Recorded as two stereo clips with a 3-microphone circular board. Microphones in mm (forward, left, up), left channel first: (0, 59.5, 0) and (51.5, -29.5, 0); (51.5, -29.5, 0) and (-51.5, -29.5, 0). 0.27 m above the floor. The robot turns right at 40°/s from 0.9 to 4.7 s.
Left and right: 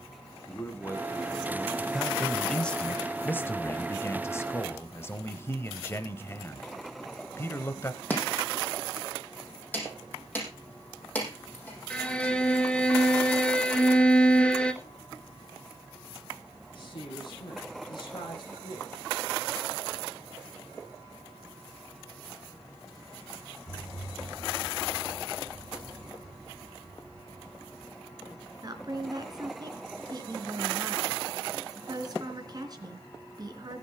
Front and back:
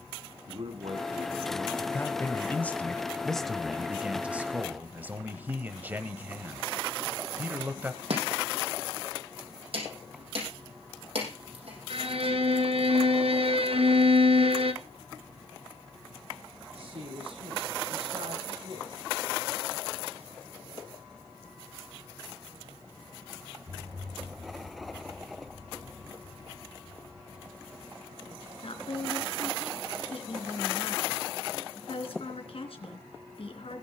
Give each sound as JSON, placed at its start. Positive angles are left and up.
{"t": 0.5, "sound": "a man speaking", "azimuth_deg": -175, "distance_m": 2.5}
{"t": 1.8, "sound": "a man speaking", "azimuth_deg": 20, "distance_m": 1.0}
{"t": 8.1, "sound": "chopping", "azimuth_deg": -165, "distance_m": 5.5}
{"t": 11.9, "sound": "a violin", "azimuth_deg": -160, "distance_m": 1.3}
{"t": 16.7, "sound": "a man speaking", "azimuth_deg": 160, "distance_m": 9.0}
{"t": 23.7, "sound": "an explosion", "azimuth_deg": 150, "distance_m": 4.5}
{"t": 28.6, "sound": "a woman speaking", "azimuth_deg": -15, "distance_m": 3.5}